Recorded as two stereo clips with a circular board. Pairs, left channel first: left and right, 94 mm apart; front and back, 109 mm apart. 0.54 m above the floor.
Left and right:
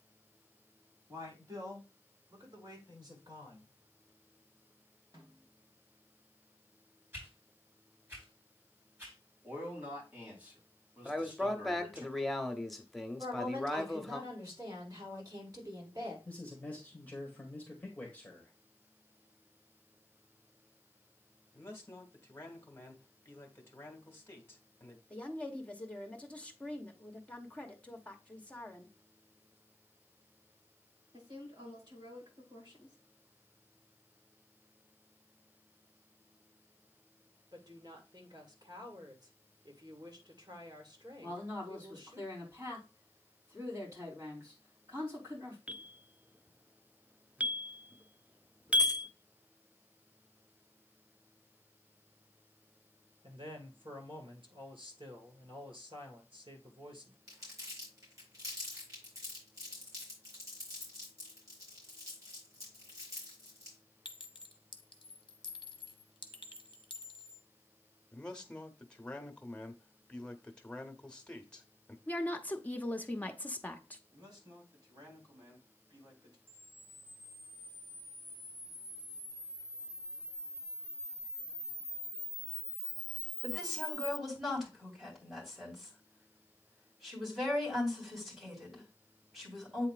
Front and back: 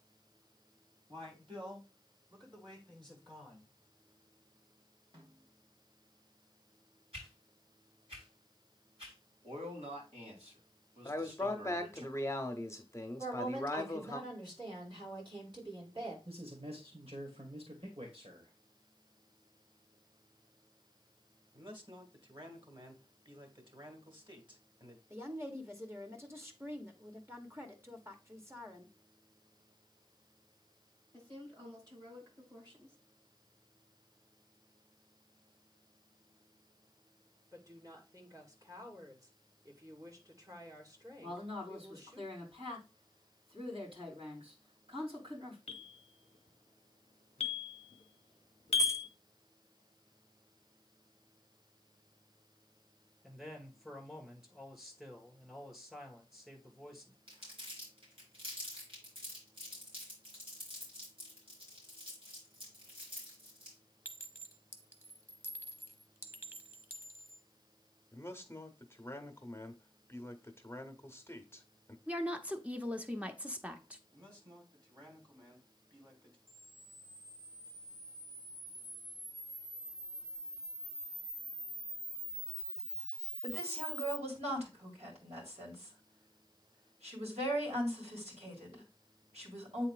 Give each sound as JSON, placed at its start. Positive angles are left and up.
{"t": 1.1, "sound": "a man speaking", "azimuth_deg": -145, "distance_m": 4.5}
{"t": 5.1, "sound": "a snare drum", "azimuth_deg": -135, "distance_m": 3.5}
{"t": 7.1, "sound": "a whoosh", "azimuth_deg": -155, "distance_m": 4.5}
{"t": 9.4, "sound": "a man speaking", "azimuth_deg": -165, "distance_m": 3.5}
{"t": 11.1, "sound": "a man speaking", "azimuth_deg": 0, "distance_m": 0.9}
{"t": 13.2, "sound": "a woman speaking", "azimuth_deg": -140, "distance_m": 5.0}
{"t": 16.2, "sound": "a man speaking", "azimuth_deg": 160, "distance_m": 2.0}
{"t": 21.5, "sound": "a man speaking", "azimuth_deg": 150, "distance_m": 1.8}
{"t": 25.1, "sound": "a woman speaking", "azimuth_deg": 150, "distance_m": 1.3}
{"t": 31.1, "sound": "a woman speaking", "azimuth_deg": -130, "distance_m": 5.5}
{"t": 37.5, "sound": "a woman speaking", "azimuth_deg": -125, "distance_m": 1.9}
{"t": 41.2, "sound": "a man speaking", "azimuth_deg": -150, "distance_m": 4.5}
{"t": 45.7, "sound": "a bell", "azimuth_deg": -15, "distance_m": 0.6}
{"t": 48.8, "sound": "keys jangling", "azimuth_deg": 50, "distance_m": 0.7}
{"t": 53.2, "sound": "a man speaking", "azimuth_deg": -95, "distance_m": 2.0}
{"t": 57.3, "sound": "crumpling", "azimuth_deg": -145, "distance_m": 4.0}
{"t": 64.0, "sound": "a clink", "azimuth_deg": 110, "distance_m": 0.9}
{"t": 68.1, "sound": "a man speaking", "azimuth_deg": 25, "distance_m": 1.0}
{"t": 72.1, "sound": "a woman speaking", "azimuth_deg": 125, "distance_m": 0.8}
{"t": 74.1, "sound": "a man speaking", "azimuth_deg": -135, "distance_m": 4.0}
{"t": 76.5, "sound": "a camera shutter", "azimuth_deg": -155, "distance_m": 0.5}
{"t": 83.4, "sound": "a woman speaking", "azimuth_deg": 180, "distance_m": 3.0}